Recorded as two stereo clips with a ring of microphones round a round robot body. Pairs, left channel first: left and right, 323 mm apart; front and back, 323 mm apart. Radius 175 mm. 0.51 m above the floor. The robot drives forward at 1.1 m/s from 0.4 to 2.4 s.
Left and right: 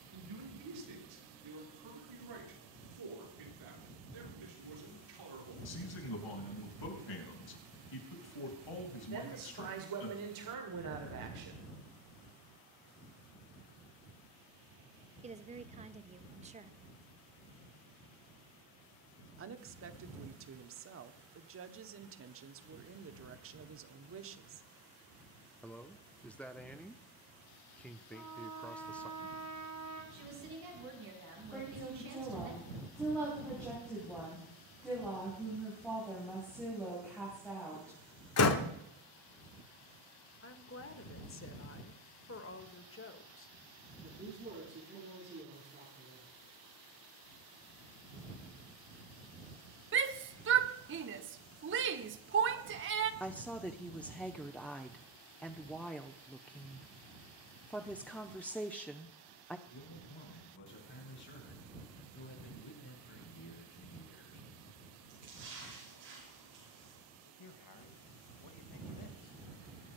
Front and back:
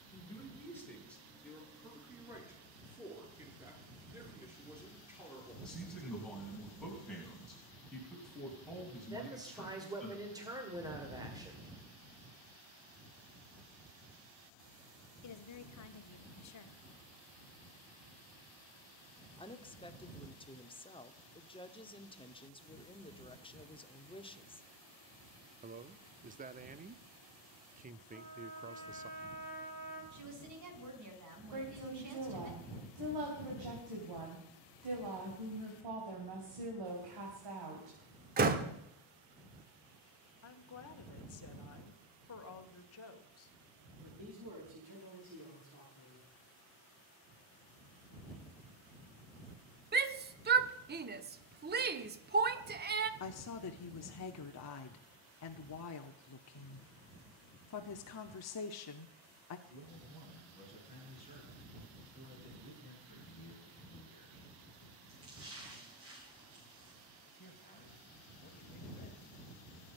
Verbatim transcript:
In doing these things, they were perfectly right, for, in fact, their condition was intolerable. Seizing the volume of both cannons, he put forth all his might. Then the spy's weapon in turn went out of action. It is very kind of you, I'm sure. Unexpectedly to himself, the judge's intentions were in the direction of his own wishes. Hello? Is that Annie? Came faintly across the side. She was sitting at wood near them when we chanced to them. Dilla, the rejected one. Dilla, whom her father Masilo cast out. I'm glad of it, said I, for all your jokes. With these words, the two Masilo was walking away. Mister Penis, please point to Anne. I saw that he was haggard-eyed and wild-looking. From his conversation, I... The old woman was a family servant who had been eaten for years and years. Dear Harry, what do you think of it?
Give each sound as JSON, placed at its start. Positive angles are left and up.
{"t": 0.1, "sound": "a man speaking", "azimuth_deg": -80, "distance_m": 7.5}
{"t": 5.7, "sound": "a man speaking", "azimuth_deg": 90, "distance_m": 4.0}
{"t": 9.1, "sound": "a woman speaking", "azimuth_deg": -105, "distance_m": 2.0}
{"t": 15.2, "sound": "a woman speaking", "azimuth_deg": -25, "distance_m": 1.2}
{"t": 19.4, "sound": "a woman speaking", "azimuth_deg": -65, "distance_m": 1.2}
{"t": 25.6, "sound": "a man speaking", "azimuth_deg": 170, "distance_m": 0.7}
{"t": 28.1, "sound": "a trumpet", "azimuth_deg": 140, "distance_m": 4.5}
{"t": 30.1, "sound": "a woman speaking", "azimuth_deg": -145, "distance_m": 5.0}
{"t": 31.5, "sound": "a woman speaking", "azimuth_deg": 180, "distance_m": 4.0}
{"t": 38.4, "sound": "a door slam", "azimuth_deg": 120, "distance_m": 1.0}
{"t": 40.4, "sound": "a woman speaking", "azimuth_deg": 45, "distance_m": 1.6}
{"t": 44.0, "sound": "a man speaking", "azimuth_deg": -150, "distance_m": 8.0}
{"t": 49.9, "sound": "a shout", "azimuth_deg": -130, "distance_m": 1.2}
{"t": 53.2, "sound": "a woman speaking", "azimuth_deg": 5, "distance_m": 0.9}
{"t": 59.7, "sound": "a man speaking", "azimuth_deg": 105, "distance_m": 6.0}
{"t": 65.1, "sound": "a splash", "azimuth_deg": -130, "distance_m": 9.5}
{"t": 67.2, "sound": "a man speaking", "azimuth_deg": 70, "distance_m": 2.5}